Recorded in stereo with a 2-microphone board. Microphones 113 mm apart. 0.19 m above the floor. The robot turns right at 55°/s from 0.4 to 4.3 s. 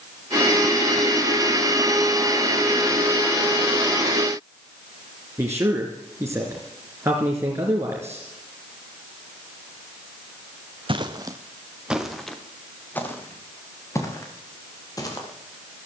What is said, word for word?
"Be sure," he said. "How can you think otherwise?"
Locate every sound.
5.4 s a man speaking: 25° right (ahead or behind), 2.5 m
10.9 s footsteps: 50° right (ahead or behind), 1.8 m; by 15.3 s 35° left (ahead or behind), 6 m